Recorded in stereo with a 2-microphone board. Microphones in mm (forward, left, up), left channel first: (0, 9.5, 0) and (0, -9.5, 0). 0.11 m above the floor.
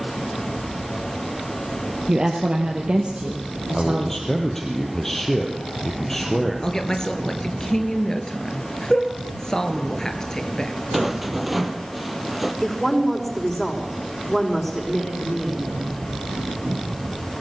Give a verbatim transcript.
You asked what I had against you. I, I will discover to you his ship if you swear. I'll get myself elected king in no time. Solomon will have to take it back. If one wants the result, one must admit to meaning.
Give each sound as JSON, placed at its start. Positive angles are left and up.
{"t": 2.1, "sound": "a woman speaking", "side_deg": -50, "distance_m": 2.5}
{"t": 3.7, "sound": "a man speaking", "side_deg": 15, "distance_m": 3.0}
{"t": 6.6, "sound": "a woman speaking", "side_deg": 30, "distance_m": 2.5}
{"t": 10.9, "sound": "a rattle", "side_deg": -5, "distance_m": 1.8}
{"t": 12.6, "sound": "a woman speaking", "side_deg": 10, "distance_m": 6.0}